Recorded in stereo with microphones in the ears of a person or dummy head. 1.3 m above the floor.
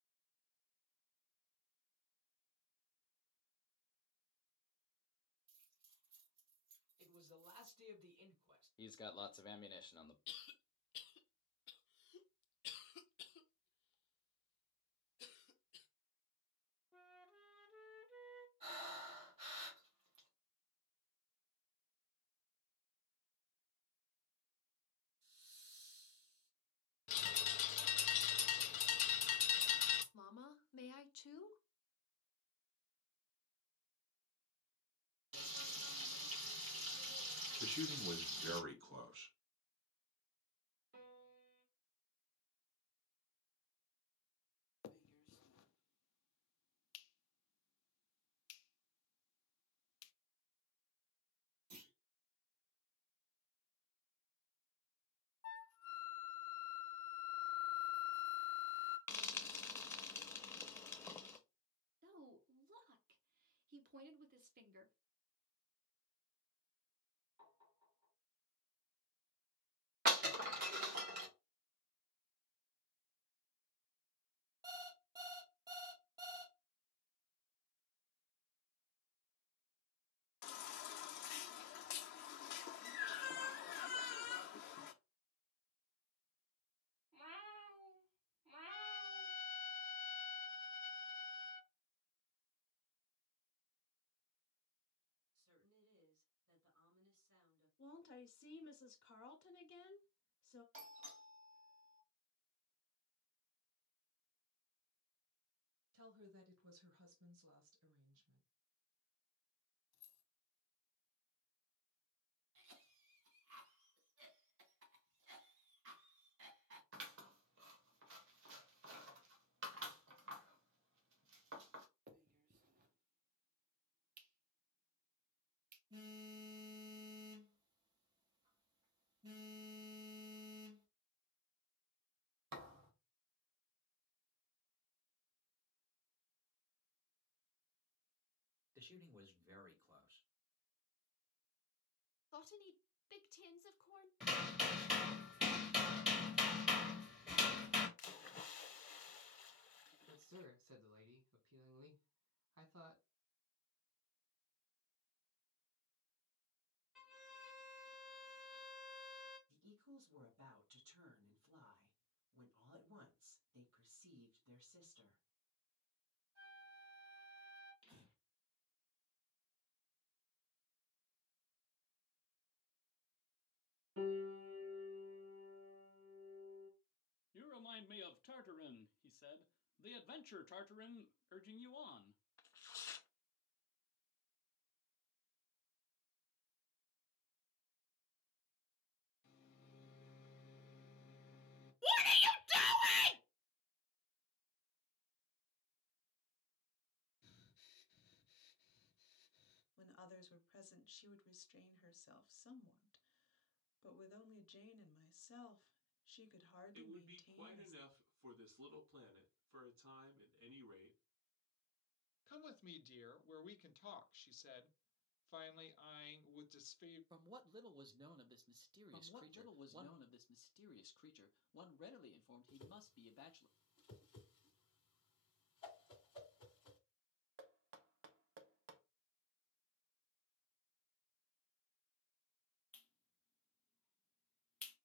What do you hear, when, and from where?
5.5 s keys jangling: 55° right (ahead or behind), 3 m
7.0 s a man speaking: 40° right (ahead or behind), 3 m
8.8 s a man speaking: 25° left (ahead or behind), 0.6 m
10.3 s a cough: 60° left (ahead or behind), 0.8 m
16.9 s a flute: 5° right (ahead or behind), 0.6 m
18.6 s breathing: 35° right (ahead or behind), 2.5 m
25.2 s a hiss: 70° right (ahead or behind), 3.5 m
27.1 s a bird: 35° left (ahead or behind), 0.5 m
30.1 s a woman speaking: 80° left, 0.7 m
35.3 s frying: 35° right (ahead or behind), 3 m
37.6 s a man speaking: 60° right (ahead or behind), 1.2 m
40.9 s a piano: 50° right (ahead or behind), 1.6 m
44.8 s a finger snap: 75° left (ahead or behind), 0.5 m
51.7 s a clunk: 40° right (ahead or behind), 2.5 m
55.4 s a flute: 70° left (ahead or behind), 1.1 m
59.1 s frying: 15° left (ahead or behind), 0.5 m
62.0 s a woman speaking: 50° right (ahead or behind), 1.1 m
67.4 s tapping: 25° right (ahead or behind), 2 m
70.0 s breaking glass: 50° right (ahead or behind), 1.7 m
74.6 s an alarm clock: 20° right (ahead or behind), 0.8 m
80.4 s a baby crying: 55° left (ahead or behind), 0.6 m
87.1 s a cat meowing: 35° right (ahead or behind), 1.7 m
88.7 s a trumpet: 35° left (ahead or behind), 1.2 m
95.3 s a woman speaking: 70° right (ahead or behind), 3.5 m
97.8 s a woman speaking: 50° left (ahead or behind), 0.8 m
100.7 s a doorbell: 40° right (ahead or behind), 1.9 m
105.9 s a woman speaking: 80° right, 1.3 m
109.9 s keys jangling: 80° left, 1.0 m
112.5 s a cough: 70° right (ahead or behind), 2.5 m
116.9 s scissors: 65° right (ahead or behind), 1.5 m
122.1 s a finger snap: 45° right (ahead or behind), 0.9 m
125.9 s a phone buzzing: 25° right (ahead or behind), 0.9 m
132.5 s a thud: 60° right (ahead or behind), 1.7 m
138.8 s a man speaking: 15° right (ahead or behind), 1.5 m
142.3 s a woman speaking: 50° left (ahead or behind), 0.8 m
144.2 s hammering: 5° right (ahead or behind), 1.6 m
148.0 s a splash: 40° left (ahead or behind), 1.1 m
150.1 s a man speaking: 80° right, 1.1 m
156.9 s a violin: centre (ahead or behind), 0.6 m
159.5 s a woman speaking: 65° right (ahead or behind), 2.5 m
166.3 s a flute: 70° right (ahead or behind), 3.5 m
167.8 s breathing: 25° right (ahead or behind), 1.5 m
174.0 s a piano: 70° right (ahead or behind), 2 m
177.3 s a man speaking: 40° left (ahead or behind), 0.6 m
182.4 s tearing paper: 15° left (ahead or behind), 0.5 m
189.2 s a microwave: 60° left (ahead or behind), 1.1 m
191.8 s a shout: centre (ahead or behind), 1.0 m
197.2 s breathing: 55° left (ahead or behind), 0.8 m
199.8 s a woman speaking: 60° left (ahead or behind), 0.9 m
206.7 s a man speaking: 70° right (ahead or behind), 3 m
212.3 s a woman speaking: 40° left (ahead or behind), 1.0 m
217.1 s a man speaking: 25° right (ahead or behind), 0.7 m
218.9 s a man speaking: 65° left (ahead or behind), 0.6 m
222.5 s a whoosh: 25° left (ahead or behind), 1.6 m
227.4 s knocking: 60° right (ahead or behind), 0.5 m
232.7 s a clap: 5° left (ahead or behind), 0.8 m